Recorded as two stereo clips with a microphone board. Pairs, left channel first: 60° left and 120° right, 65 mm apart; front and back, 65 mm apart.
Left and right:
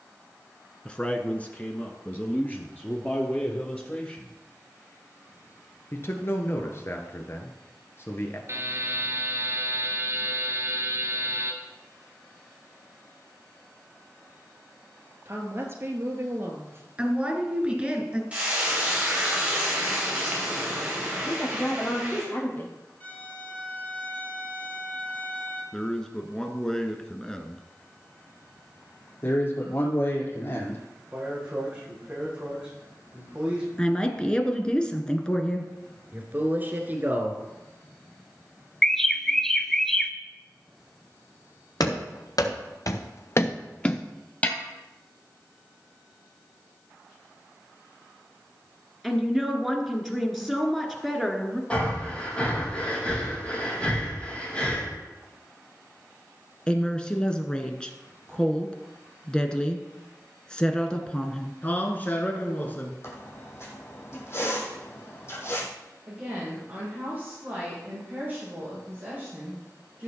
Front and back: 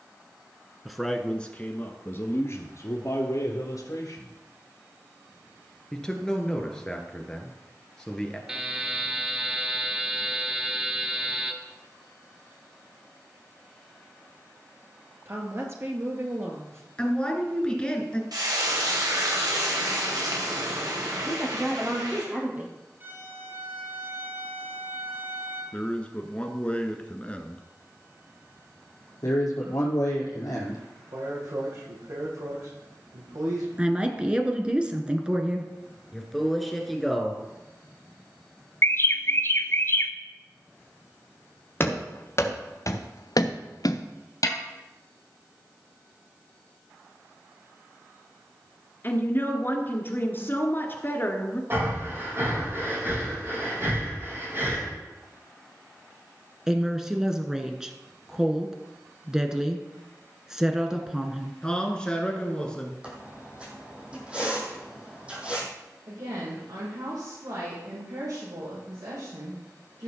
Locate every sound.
0.8 s a man speaking: 100° left, 1.1 m; by 4.3 s straight ahead, 2.5 m
5.9 s a man speaking: 75° left, 1.7 m
8.5 s a buzzer: 105° right, 1.0 m
15.2 s a woman speaking: 155° right, 2 m
17.0 s a woman speaking: 60° right, 1.9 m
18.3 s frying: 170° left, 3.5 m
21.2 s a woman speaking: 115° left, 3.5 m
23.0 s a violin: 125° left, 3 m
25.7 s a man speaking: straight ahead, 1.2 m
29.2 s a man speaking: 10° left, 4.5 m
31.1 s a man speaking: 170° left, 5.5 m
33.8 s a woman speaking: 125° left, 1.3 m
36.1 s a man speaking: 90° right, 1.5 m
38.8 s a bird: 20° right, 0.7 m
41.8 s running footsteps: 55° left, 2.5 m; by 44.0 s 20° right, 1.2 m
44.4 s a snare drum: straight ahead, 2.5 m
49.0 s a woman speaking: 20° right, 1.4 m
51.7 s breathing: 135° left, 5 m
56.7 s a woman speaking: 115° left, 1.1 m
61.6 s a man speaking: 60° left, 1.8 m
63.0 s a squeak: 110° left, 2.5 m
66.1 s a woman speaking: straight behind, 4.5 m